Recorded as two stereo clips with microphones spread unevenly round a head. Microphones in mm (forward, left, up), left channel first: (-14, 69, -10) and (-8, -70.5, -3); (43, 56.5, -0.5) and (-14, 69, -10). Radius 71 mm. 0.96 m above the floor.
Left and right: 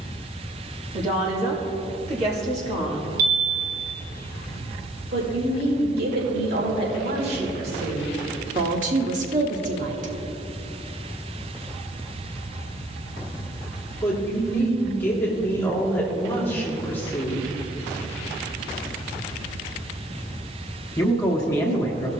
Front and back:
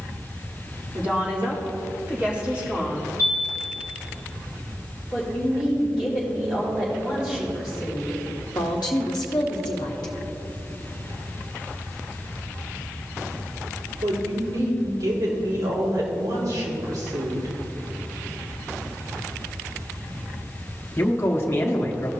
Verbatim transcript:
The dawn is up, the guest is gone. But you needn't give it me all at once, she pursued. Ball two was filled with delight. But you needn't give it me all at once, she pursued. You will go with me anyway, Brooke.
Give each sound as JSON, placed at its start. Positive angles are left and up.
{"t": 0.9, "sound": "a woman speaking", "azimuth_deg": -130, "distance_m": 2.5}
{"t": 3.2, "sound": "a chime", "azimuth_deg": -115, "distance_m": 1.0}
{"t": 5.1, "sound": "a woman speaking", "azimuth_deg": -105, "distance_m": 2.5}
{"t": 8.6, "sound": "a woman speaking", "azimuth_deg": -45, "distance_m": 1.2}
{"t": 14.0, "sound": "a woman speaking", "azimuth_deg": 170, "distance_m": 2.0}
{"t": 21.0, "sound": "a man speaking", "azimuth_deg": 30, "distance_m": 1.1}